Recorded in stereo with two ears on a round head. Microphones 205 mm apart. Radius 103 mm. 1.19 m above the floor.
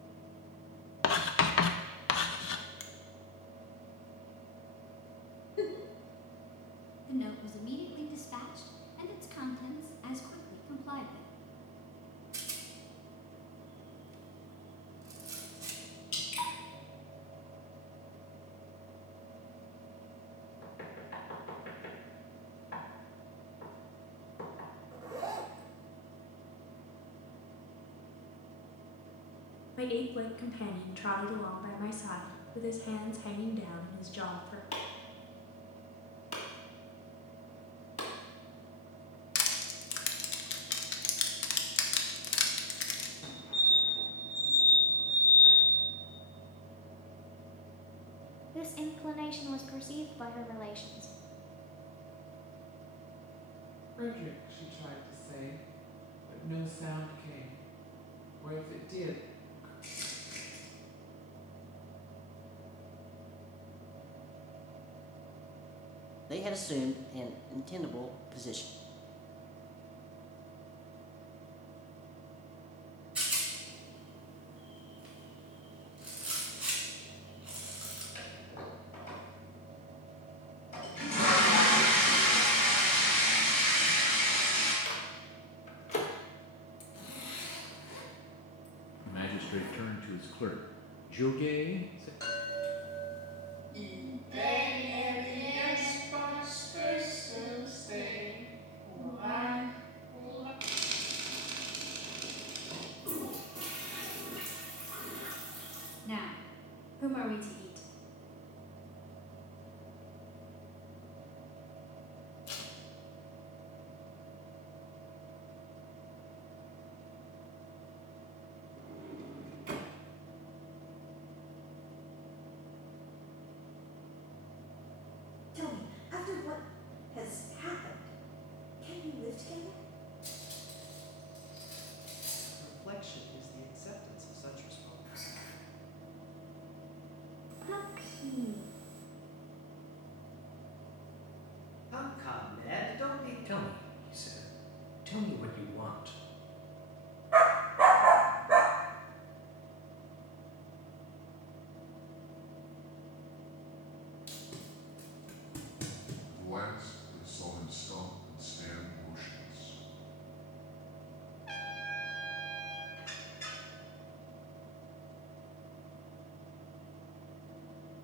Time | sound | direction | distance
1.0 | writing | 55° left (ahead or behind) | 0.5 m
2.8 | a finger snap | 55° left (ahead or behind) | 0.7 m
5.6 | a giggle | 75° left (ahead or behind) | 1.2 m
7.1 | a woman speaking | 65° left (ahead or behind) | 1.2 m
12.3 | a rattle | 15° right (ahead or behind) | 0.7 m
16.1 | dripping | 85° left | 1.6 m
20.6 | knocking | 45° left (ahead or behind) | 1.3 m
24.9 | a zipper | 15° right (ahead or behind) | 0.6 m
29.8 | a woman speaking | 50° left (ahead or behind) | 1.2 m
34.7 | chopping | 30° left (ahead or behind) | 1.8 m
39.4 | crushing | 50° left (ahead or behind) | 0.7 m
43.2 | a fire alarm | 15° left (ahead or behind) | 1.8 m
48.5 | a woman speaking | 5° left (ahead or behind) | 0.6 m
54.0 | a woman speaking | 10° left (ahead or behind) | 4 m
59.8 | crumpling | 45° left (ahead or behind) | 1.9 m
66.3 | a man speaking | centre (ahead or behind) | 0.6 m
73.2 | a rattle | 5° right (ahead or behind) | 1.8 m
78.2 | a toilet flushing | 35° left (ahead or behind) | 4 m
84.8 | a microwave | 30° left (ahead or behind) | 1.2 m
86.8 | a zipper | 75° left (ahead or behind) | 1.2 m
89.0 | a man speaking | 65° left (ahead or behind) | 0.7 m
92.2 | a chime | 15° left (ahead or behind) | 3.5 m
93.7 | singing | 25° right (ahead or behind) | 1.5 m
100.6 | frying | 20° right (ahead or behind) | 1.1 m
103.0 | a toilet flushing | centre (ahead or behind) | 2.5 m
106.0 | a woman speaking | 10° left (ahead or behind) | 1.7 m
112.5 | tape being pulled | 65° left (ahead or behind) | 0.8 m
118.8 | a sliding door | 40° right (ahead or behind) | 0.9 m
125.5 | a woman speaking | centre (ahead or behind) | 2.5 m
130.2 | cutlery clinking | 30° left (ahead or behind) | 2 m
132.6 | a man speaking | 55° left (ahead or behind) | 1.3 m
135.1 | whispering | 50° left (ahead or behind) | 2 m
137.5 | a child speaking | 45° right (ahead or behind) | 0.6 m
141.9 | a man speaking | 35° left (ahead or behind) | 2.5 m
143.4 | a man speaking | 40° left (ahead or behind) | 1.8 m
147.3 | a dog barking | 10° right (ahead or behind) | 1.6 m
154.3 | tape being pulled | 10° left (ahead or behind) | 1.6 m
156.3 | a man speaking | 50° left (ahead or behind) | 2 m
161.5 | a trumpet | centre (ahead or behind) | 0.9 m
163.0 | a squeak | 10° left (ahead or behind) | 1.2 m